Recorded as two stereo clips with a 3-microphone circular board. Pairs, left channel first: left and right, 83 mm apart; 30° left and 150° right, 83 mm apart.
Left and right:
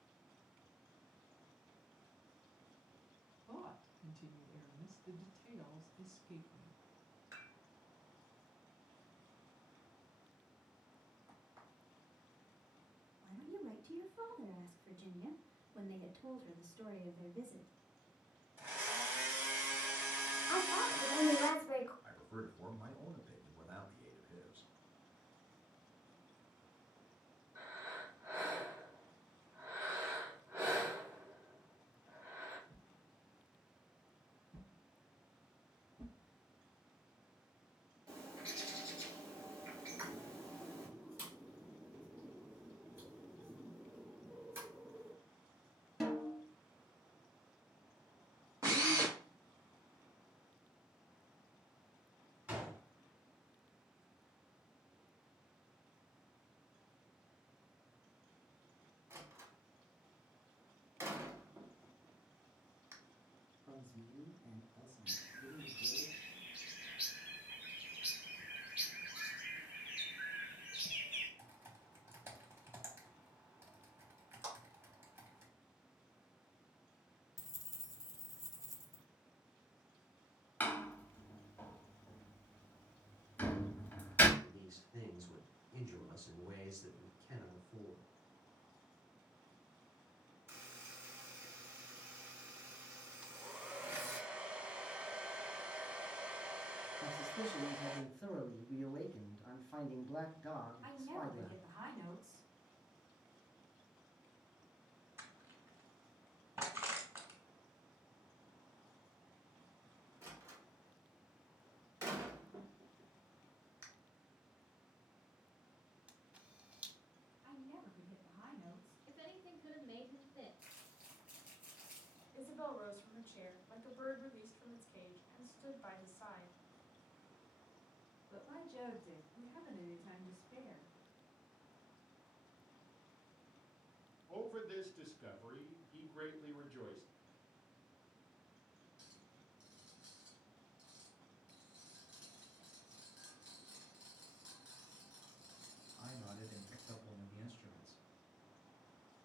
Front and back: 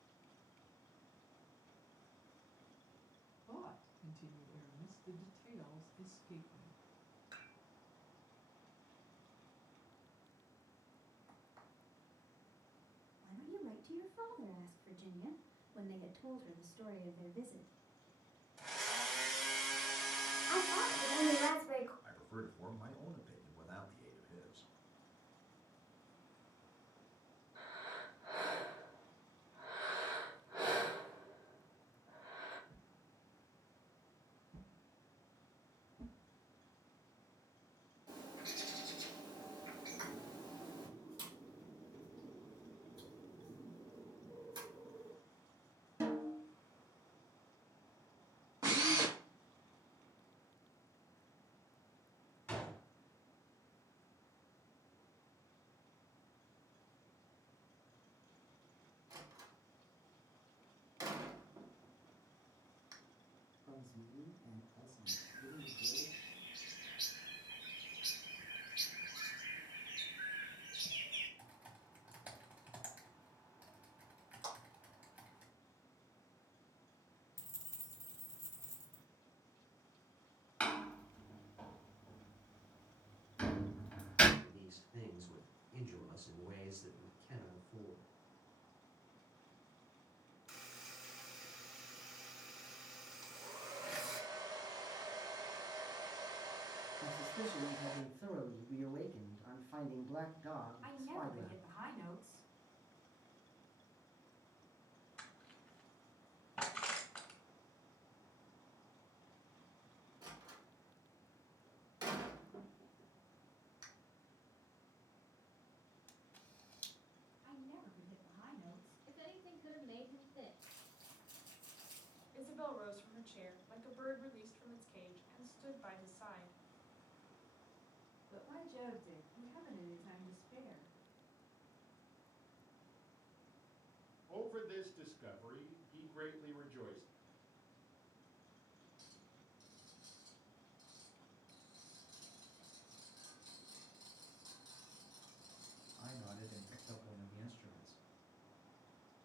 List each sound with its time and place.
3.5 s a woman speaking: 10° left, 1.1 m
7.3 s dishes clattering: 140° right, 2.5 m
11.3 s a crack: 125° right, 2.5 m
13.2 s a woman speaking: 130° right, 2 m
18.6 s a blender: 60° right, 1.4 m
20.5 s a woman speaking: 60° left, 1.3 m
22.0 s a man speaking: 60° right, 1.4 m
27.6 s breathing: 140° right, 1.9 m
32.7 s a whoosh: 135° right, 3 m
38.1 s a bird: 135° right, 2.5 m
39.9 s a pop: 150° right, 2.5 m
46.0 s a snare drum: 175° right, 2 m
48.6 s a drill: 130° right, 1.8 m
52.5 s a gunshot: 35° right, 1.9 m
59.1 s a door slam: 135° right, 1.2 m
63.7 s a man speaking: 145° right, 2.5 m
65.1 s a bird: 165° right, 1.5 m
71.4 s typing on a keyboard: 100° right, 1.4 m
74.4 s a clap: 145° right, 3 m
77.4 s keys jangling: 70° left, 0.9 m
80.6 s a door slam: 80° left, 0.6 m
84.4 s a man speaking: 105° right, 2 m
90.5 s a buzzer: 70° right, 1.3 m
93.2 s a hair dryer: 165° right, 0.6 m
97.0 s a man speaking: 170° left, 1.5 m
100.8 s a woman speaking: 105° right, 2.0 m
105.2 s crushing: 40° right, 1.7 m
110.2 s a door slam: 140° right, 1.7 m
116.1 s a camera shutter: 25° right, 0.6 m
117.4 s a woman speaking: 125° right, 3 m
119.1 s a woman speaking: 135° right, 3 m
120.6 s crumpling: 165° right, 2.5 m
122.3 s a woman speaking: 95° left, 1.1 m
128.3 s a woman speaking: 130° right, 3 m
134.3 s a man speaking: straight behind, 1.7 m
139.0 s a clink: 165° right, 2 m
146.0 s a man speaking: 125° right, 2 m